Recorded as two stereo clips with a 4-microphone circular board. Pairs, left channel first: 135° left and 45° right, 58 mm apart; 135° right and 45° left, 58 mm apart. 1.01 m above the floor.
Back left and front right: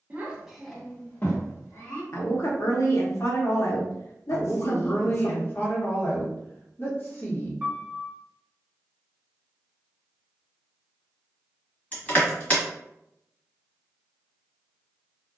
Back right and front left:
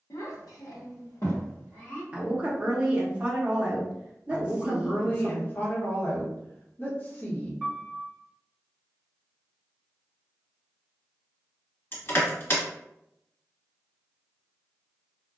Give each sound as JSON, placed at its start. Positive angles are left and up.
{"t": 0.1, "sound": "a child speaking", "azimuth_deg": -110, "distance_m": 0.9}
{"t": 2.1, "sound": "a woman speaking", "azimuth_deg": 110, "distance_m": 0.8}
{"t": 4.3, "sound": "a woman speaking", "azimuth_deg": 180, "distance_m": 1.1}
{"t": 7.6, "sound": "a piano", "azimuth_deg": -20, "distance_m": 0.8}
{"t": 11.9, "sound": "crushing", "azimuth_deg": -165, "distance_m": 1.3}